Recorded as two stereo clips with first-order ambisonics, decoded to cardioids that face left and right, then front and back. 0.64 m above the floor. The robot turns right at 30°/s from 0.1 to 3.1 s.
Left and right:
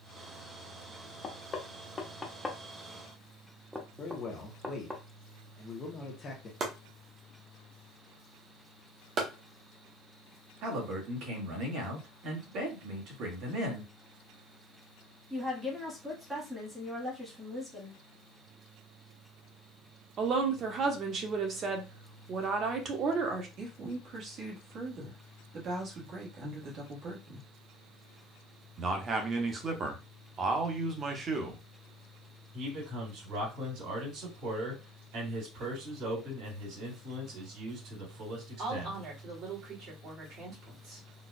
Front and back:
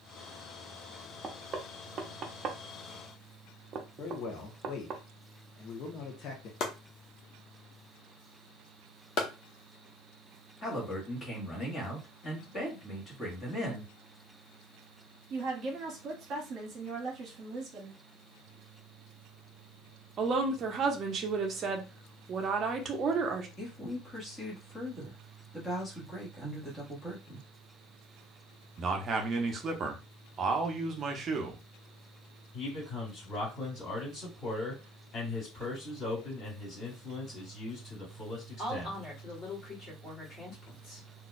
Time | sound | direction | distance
1.2 | knocking | 135° left | 0.6 m
4.0 | a man speaking | 30° left | 0.7 m
6.6 | chopping | 35° right | 0.7 m
10.6 | a man speaking | 70° right | 1.5 m
15.3 | a woman speaking | 165° right | 1.1 m
20.2 | a woman speaking | 130° right | 0.7 m
23.6 | a woman speaking | 70° right | 1.2 m
28.8 | a man speaking | 135° right | 0.7 m
32.5 | a man speaking | 60° right | 2.5 m
38.6 | a woman speaking | 50° right | 2.5 m